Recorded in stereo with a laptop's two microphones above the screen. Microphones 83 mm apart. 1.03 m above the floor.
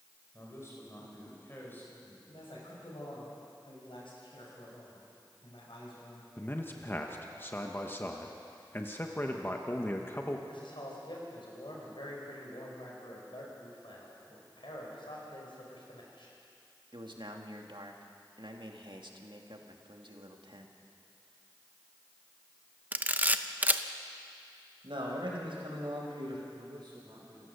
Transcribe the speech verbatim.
Now this was not due to parasitism. Yes, I couldn't be long. I relaxed here for a little, and my eyes were... The minutes passed side by side, and separated by only a couple... Missus Hall's gift was a warm and very pretty worn wrap for a dark blue flower, with a pair of soft-knitted slippers to match. It was now near dark, and I made haste to make up my flimsy little tent. No, everything was coming along beautifully. This was not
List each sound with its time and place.
0.3 s a man speaking: 35° left (ahead or behind), 4.5 m; by 2.2 s 20° left (ahead or behind), 4 m
2.3 s a man speaking: 85° left, 7 m
6.4 s a man speaking: 25° left (ahead or behind), 1.0 m
10.5 s a man speaking: 80° left, 5.5 m
16.9 s a man speaking: 70° right (ahead or behind), 2.0 m
22.9 s a camera shutter: 20° right (ahead or behind), 0.6 m
24.8 s a man speaking: 85° right, 5 m
26.5 s a man speaking: 60° right (ahead or behind), 3.5 m